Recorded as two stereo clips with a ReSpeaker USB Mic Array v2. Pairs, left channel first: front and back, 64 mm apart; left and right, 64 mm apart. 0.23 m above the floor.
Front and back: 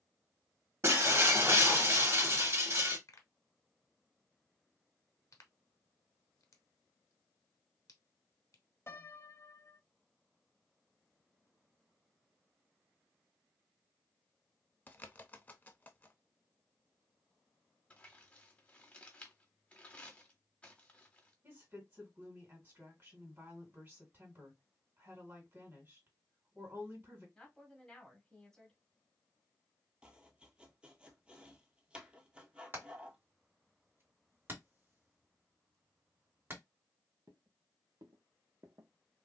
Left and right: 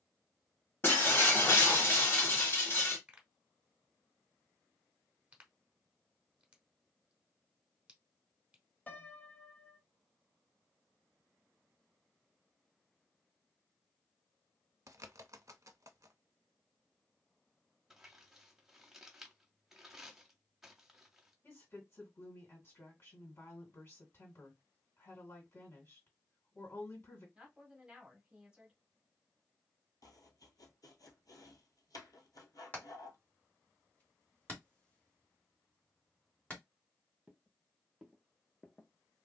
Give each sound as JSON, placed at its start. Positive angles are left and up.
{"t": 0.8, "sound": "breaking glass", "azimuth_deg": 135, "distance_m": 1.6}
{"t": 3.1, "sound": "a pop", "azimuth_deg": -25, "distance_m": 0.8}
{"t": 8.9, "sound": "a piano", "azimuth_deg": 35, "distance_m": 0.5}
{"t": 14.9, "sound": "a bird", "azimuth_deg": -60, "distance_m": 0.5}
{"t": 17.9, "sound": "crumpling", "azimuth_deg": -15, "distance_m": 0.9}
{"t": 21.4, "sound": "a woman speaking", "azimuth_deg": 135, "distance_m": 1.8}
{"t": 27.4, "sound": "a woman speaking", "azimuth_deg": -55, "distance_m": 1.6}
{"t": 30.0, "sound": "chopping", "azimuth_deg": 110, "distance_m": 0.8}
{"t": 32.7, "sound": "hammering", "azimuth_deg": 145, "distance_m": 1.8}
{"t": 37.3, "sound": "footsteps", "azimuth_deg": -165, "distance_m": 1.5}